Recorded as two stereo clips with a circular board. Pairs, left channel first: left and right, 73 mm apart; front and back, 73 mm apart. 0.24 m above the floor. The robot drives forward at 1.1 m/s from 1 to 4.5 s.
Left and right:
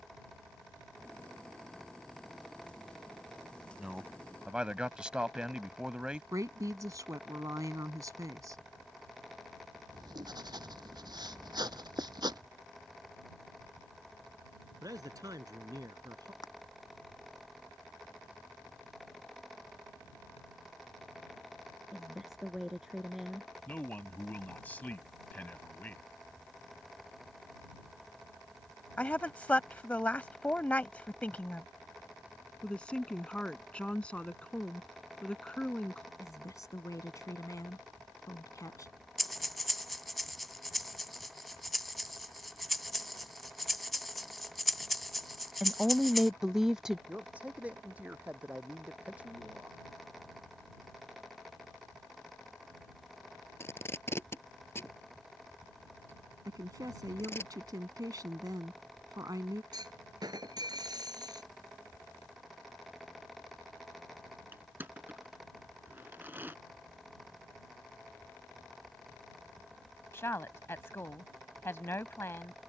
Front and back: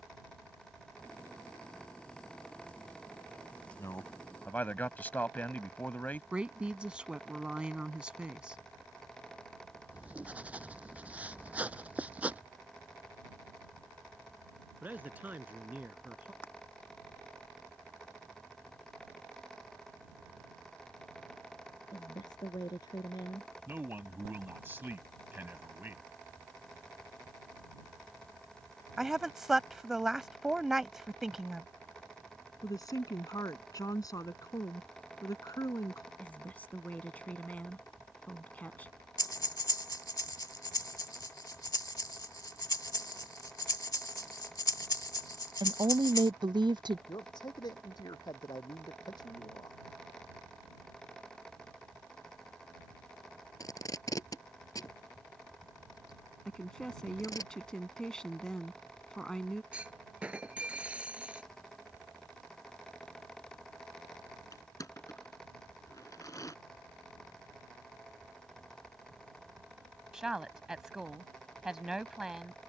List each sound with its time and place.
3.8 s a man speaking: 15° right; by 6.2 s 30° right
6.3 s a woman speaking: 105° right
9.9 s writing: 110° right
14.8 s a man speaking: 115° right
16.4 s crushing: 60° left
21.9 s a woman speaking: 10° right
23.7 s a man speaking: 140° left
29.0 s a woman speaking: 105° left
32.6 s a woman speaking: 15° left
36.2 s a woman speaking: 65° left
39.2 s breathing: straight ahead
45.6 s a woman speaking: 175° right
47.1 s a man speaking: 20° right
53.6 s tape being pulled: 35° left
56.5 s a woman speaking: 80° right
59.7 s a clunk: 105° right
64.5 s crushing: 30° right
70.1 s a woman speaking: 100° left